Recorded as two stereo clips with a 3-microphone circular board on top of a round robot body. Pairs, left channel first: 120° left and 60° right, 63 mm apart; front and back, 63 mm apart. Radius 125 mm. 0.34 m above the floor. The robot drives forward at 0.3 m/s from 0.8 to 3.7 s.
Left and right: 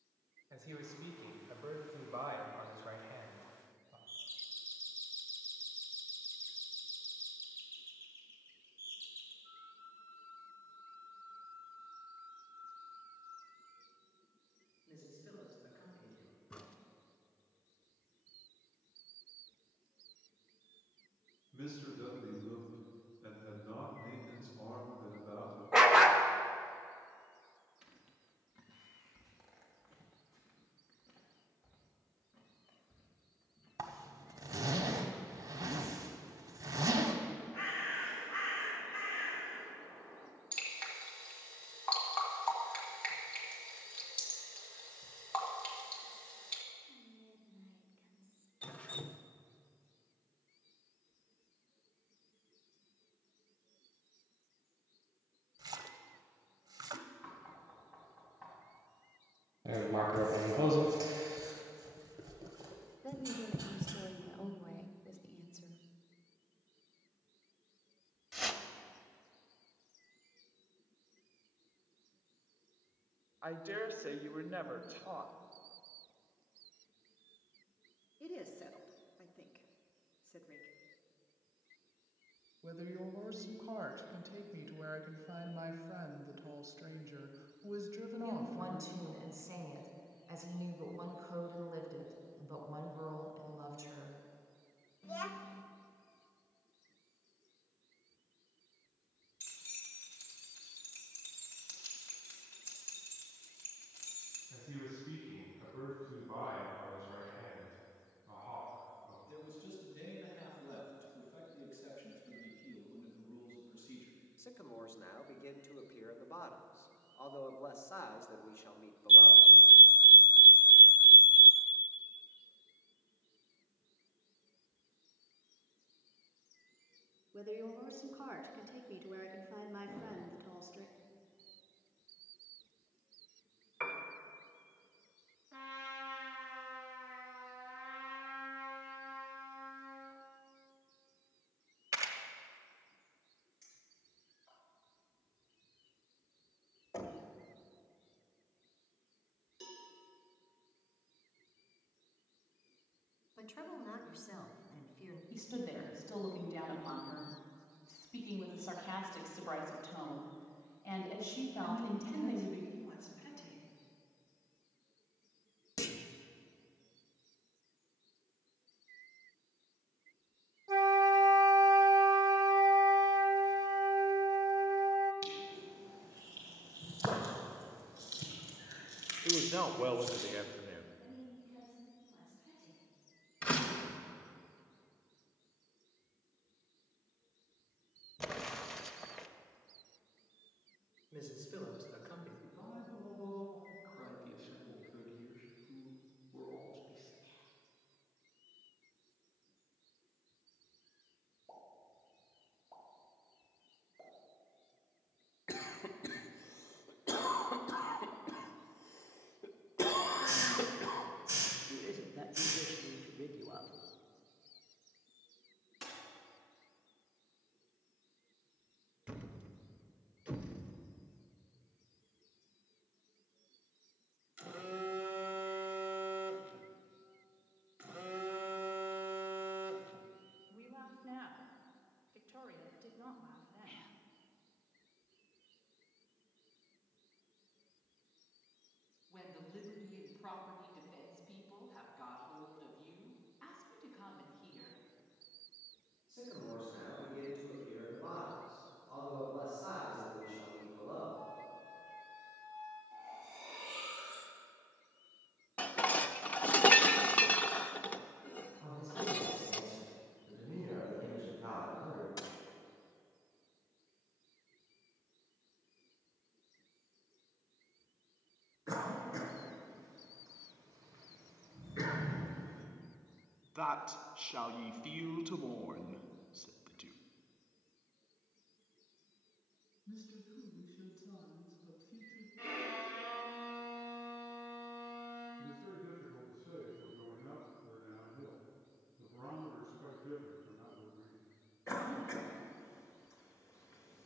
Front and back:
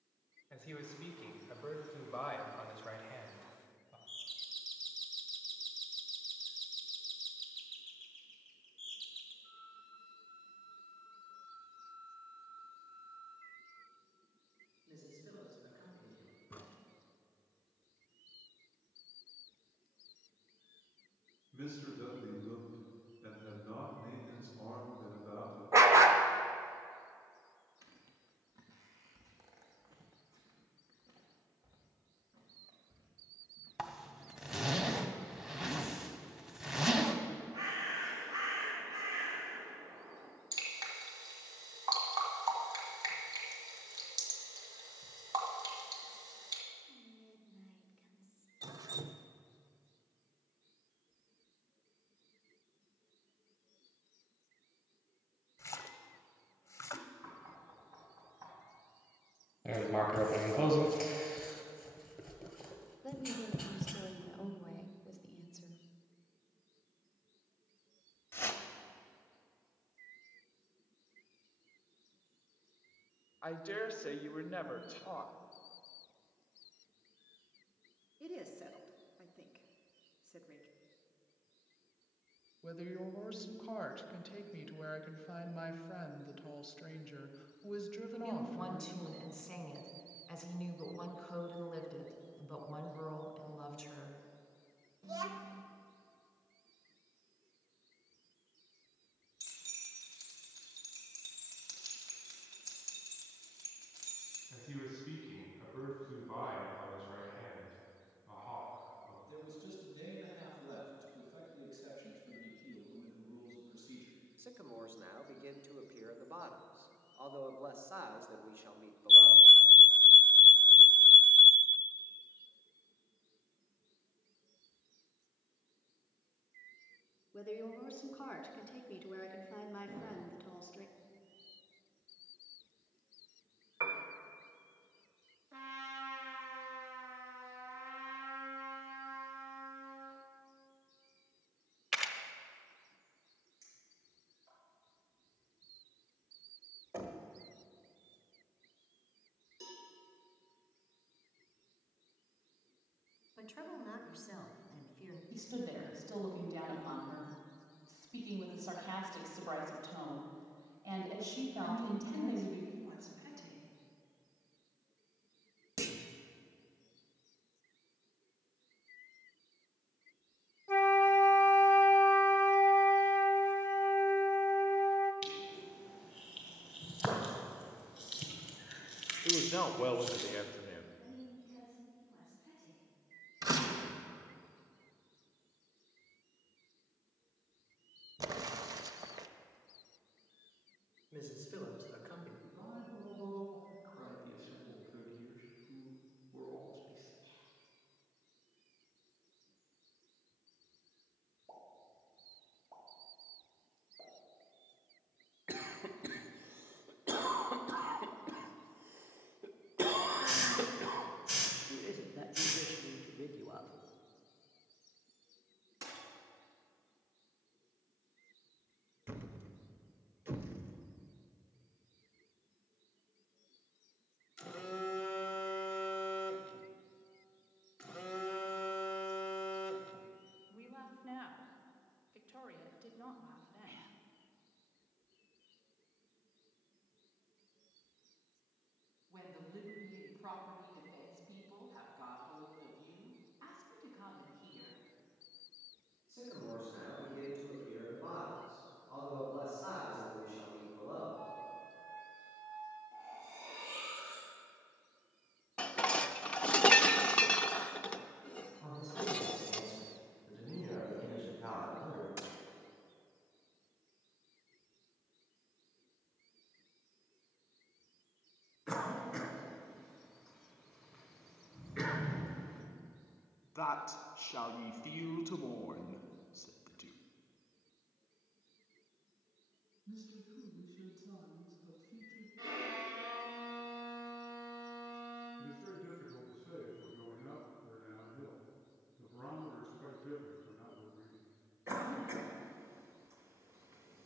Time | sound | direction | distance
0.5 | a man speaking | 70° right | 2.5 m
4.1 | a doorbell | 90° right | 2 m
9.4 | a flute | 85° right | 1.6 m
14.9 | a man speaking | 175° right | 5 m
16.5 | a crack | 55° left | 1.8 m
21.5 | a man speaking | 125° right | 5.5 m
25.7 | a dog barking | 140° right | 0.9 m
27.8 | footsteps | 140° right | 0.7 m
33.8 | a zipper | 95° right | 0.8 m
37.5 | a bird | straight behind | 3.5 m
40.5 | dripping | 170° right | 1.7 m
46.9 | whispering | 105° right | 1.7 m
48.6 | dripping | 170° right | 0.5 m
55.6 | a splash | 45° right | 0.6 m
57.2 | knocking | 150° right | 3 m
59.6 | writing | 90° right | 1.7 m
63.0 | a woman speaking | 85° left | 1.2 m
68.3 | a whoosh | 30° left | 0.9 m
73.4 | a woman speaking | 50° right | 1.0 m
78.2 | a woman speaking | 140° left | 1.1 m
82.6 | a woman speaking | 80° right | 1.4 m
88.1 | a woman speaking | 85° right | 2.5 m
95.0 | a child speaking | 175° left | 1.2 m
99.4 | keys jangling | 170° left | 2 m
104.5 | a man speaking | 100° right | 3.5 m
109.3 | a man speaking | 170° left | 5 m
114.4 | a man speaking | 145° left | 1.1 m
119.1 | a fire alarm | 120° right | 1.9 m
127.3 | a woman speaking | 60° right | 1.6 m
129.9 | a thud | 165° right | 2.5 m
133.8 | a piano | 160° right | 1.4 m
135.5 | a trumpet | 130° right | 1.8 m
141.9 | a camera shutter | 95° right | 1.0 m
143.6 | a clink | 155° right | 5 m
146.9 | knocking | 140° left | 1.6 m
149.6 | a cowbell | 145° right | 3 m
153.4 | a woman speaking | 80° left | 1.4 m
155.3 | a woman speaking | 160° left | 3 m
161.6 | a woman speaking | 155° left | 3 m
165.8 | a clunk | 150° left | 0.9 m
170.7 | a flute | 60° right | 0.8 m
175.2 | crushing | 100° right | 2.5 m
179.2 | a man speaking | 35° right | 0.9 m
181.0 | a woman speaking | 130° right | 4 m
183.4 | a door slam | 175° right | 1.3 m
188.2 | an explosion | 155° right | 0.5 m
191.1 | a man speaking | 125° right | 2.5 m
192.4 | a man speaking | 155° right | 3.5 m
197.2 | whispering | 170° left | 5 m
201.5 | a pop | 135° right | 3 m
205.5 | a cough | 140° left | 1.1 m
210.2 | a hiss | 95° right | 2.5 m
211.7 | a man speaking | 125° right | 1.2 m
215.8 | a dropped coin | 145° right | 2.5 m
219.1 | a thud | 130° right | 0.8 m
224.4 | a phone buzzing | 50° right | 1.2 m
230.5 | a woman speaking | 115° right | 1.8 m
233.7 | whispering | 170° right | 1.2 m
239.1 | a woman speaking | 165° right | 3.5 m
246.1 | a man speaking | 130° right | 3.5 m
251.2 | a flute | 120° right | 4 m
252.9 | cutlery clinking | 130° right | 5.5 m
255.6 | dishes clattering | 65° left | 0.7 m
258.6 | a man speaking | 100° right | 3.5 m
262.2 | a dropped coin | 135° left | 1.1 m
268.7 | a cough | 90° right | 3 m
273.6 | a woman speaking | 15° left | 1.0 m
279.9 | a woman speaking | 160° left | 4 m
282.4 | a violin | 160° left | 4.5 m
285.4 | a man speaking | 95° right | 4.5 m
291.7 | a cough | 145° left | 2.5 m